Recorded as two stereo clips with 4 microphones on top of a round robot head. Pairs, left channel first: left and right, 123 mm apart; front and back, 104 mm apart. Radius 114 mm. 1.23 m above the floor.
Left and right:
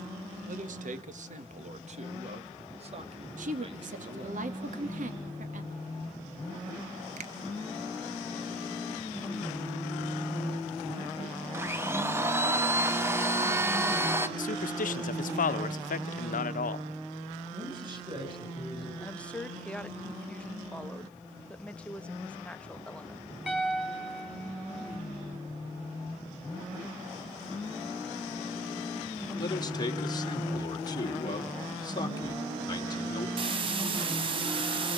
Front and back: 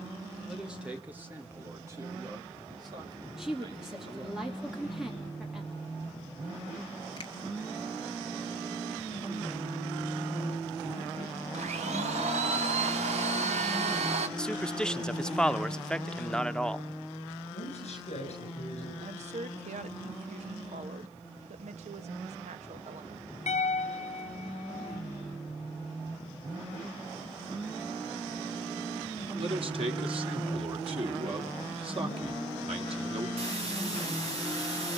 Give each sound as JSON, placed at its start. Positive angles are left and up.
{"t": 0.5, "sound": "a man speaking", "azimuth_deg": -95, "distance_m": 1.6}
{"t": 3.4, "sound": "a woman speaking", "azimuth_deg": -95, "distance_m": 2.5}
{"t": 7.2, "sound": "a finger snap", "azimuth_deg": -60, "distance_m": 2.0}
{"t": 11.5, "sound": "a blender", "azimuth_deg": -160, "distance_m": 1.7}
{"t": 14.4, "sound": "a man speaking", "azimuth_deg": 80, "distance_m": 1.0}
{"t": 17.5, "sound": "a man speaking", "azimuth_deg": -35, "distance_m": 7.0}
{"t": 19.0, "sound": "a woman speaking", "azimuth_deg": 170, "distance_m": 1.4}
{"t": 23.5, "sound": "a piano", "azimuth_deg": -5, "distance_m": 1.9}
{"t": 29.4, "sound": "a man speaking", "azimuth_deg": 145, "distance_m": 3.5}
{"t": 33.4, "sound": "a hiss", "azimuth_deg": -130, "distance_m": 2.5}